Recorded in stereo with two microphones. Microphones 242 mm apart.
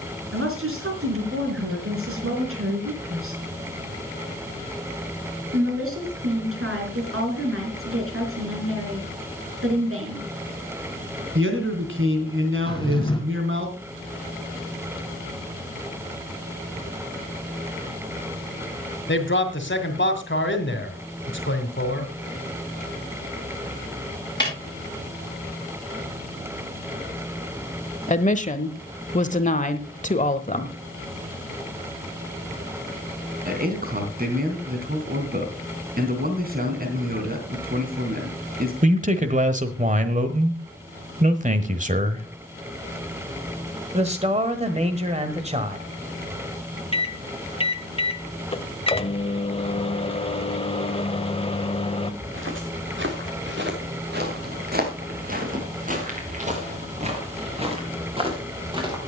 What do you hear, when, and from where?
0.3 s a woman speaking: 70° right (ahead or behind), 5 m
5.5 s a woman speaking: 75° right (ahead or behind), 4.5 m
11.3 s a man speaking: 65° right (ahead or behind), 3 m
12.7 s a drawer: 20° left (ahead or behind), 2.5 m
19.1 s a man speaking: 55° left (ahead or behind), 2 m
24.4 s a snare drum: 20° left (ahead or behind), 9.5 m
28.1 s a woman speaking: 35° left (ahead or behind), 1.1 m
33.5 s a man speaking: 40° right (ahead or behind), 3 m
38.8 s a man speaking: 35° right (ahead or behind), 1.1 m
43.9 s a man speaking: 30° right (ahead or behind), 1.6 m
46.9 s a microwave: 25° left (ahead or behind), 0.8 m
52.2 s footsteps: 65° right (ahead or behind), 3.5 m; by 59.0 s 20° right (ahead or behind), 5 m